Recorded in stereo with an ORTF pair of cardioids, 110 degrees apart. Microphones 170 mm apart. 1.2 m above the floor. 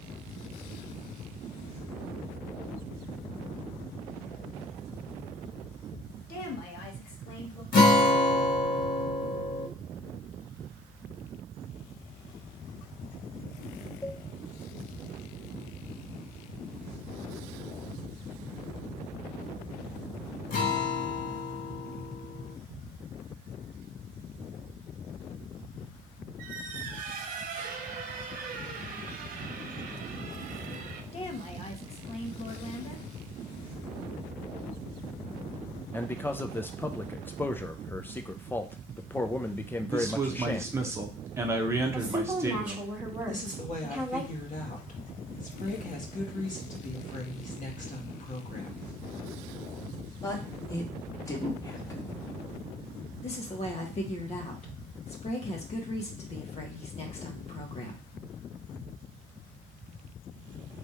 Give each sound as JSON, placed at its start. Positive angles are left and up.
{"t": 6.3, "sound": "a woman speaking", "azimuth_deg": 60, "distance_m": 1.6}
{"t": 7.7, "sound": "a guitar", "azimuth_deg": 50, "distance_m": 1.4}
{"t": 14.0, "sound": "a cowbell", "azimuth_deg": 15, "distance_m": 0.6}
{"t": 20.5, "sound": "a guitar", "azimuth_deg": 60, "distance_m": 2.5}
{"t": 26.4, "sound": "a squeak", "azimuth_deg": -50, "distance_m": 1.1}
{"t": 31.1, "sound": "a woman speaking", "azimuth_deg": 35, "distance_m": 1.3}
{"t": 35.9, "sound": "a man speaking", "azimuth_deg": 10, "distance_m": 0.6}
{"t": 39.9, "sound": "a man speaking", "azimuth_deg": -15, "distance_m": 1.1}
{"t": 41.9, "sound": "a woman speaking", "azimuth_deg": -10, "distance_m": 1.5}
{"t": 43.3, "sound": "a woman speaking", "azimuth_deg": 45, "distance_m": 1.7}
{"t": 50.2, "sound": "a woman speaking", "azimuth_deg": 15, "distance_m": 1.6}
{"t": 53.2, "sound": "a woman speaking", "azimuth_deg": 35, "distance_m": 1.3}